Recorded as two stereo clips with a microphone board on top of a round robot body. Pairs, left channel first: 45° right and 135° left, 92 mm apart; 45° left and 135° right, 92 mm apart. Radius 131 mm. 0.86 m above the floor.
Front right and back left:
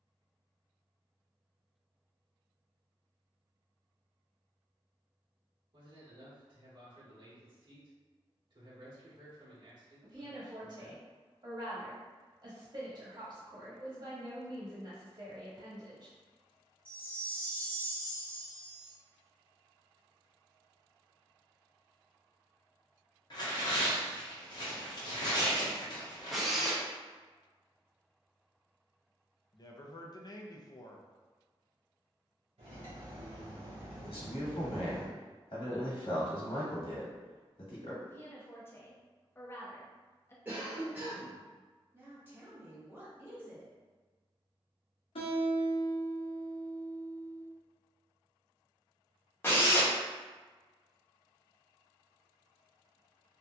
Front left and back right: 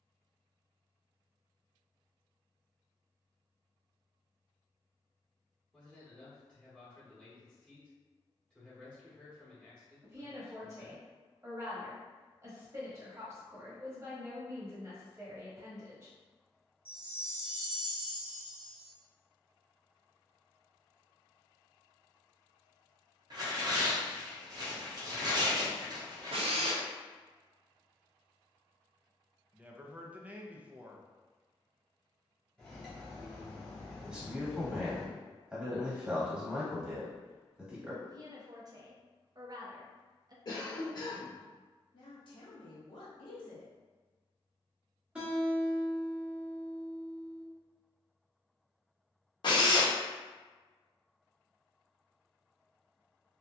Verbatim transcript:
Wasn't it enough to have offered the lady his seat? To have rescued her from an A accident perhaps more? pianoforte, or rather, a spinach or harpsichord, was by no means a necessary appendage. Never heard the name before. This beautiful man evidently felt as Michael did, that the earth... A pianoforte, or rather, a... Now tell me, what is it?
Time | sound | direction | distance
5.7 | a man speaking | 120° left | 1.4 m
10.0 | a woman speaking | 170° left | 1.2 m
16.9 | a chime | 60° right | 1.3 m
23.3 | tearing paper | 90° right | 0.8 m
26.3 | a drill | 140° right | 0.5 m
29.5 | a man speaking | 65° right | 0.6 m
32.6 | cutlery clinking | 125° left | 1.0 m
34.1 | a man speaking | 55° right | 1.5 m
38.0 | a woman speaking | 105° right | 0.7 m
40.5 | a cough | 70° left | 0.8 m
41.9 | a woman speaking | 70° left | 1.4 m
45.1 | a guitar | 55° right | 1.0 m
49.4 | a drill | 15° left | 1.1 m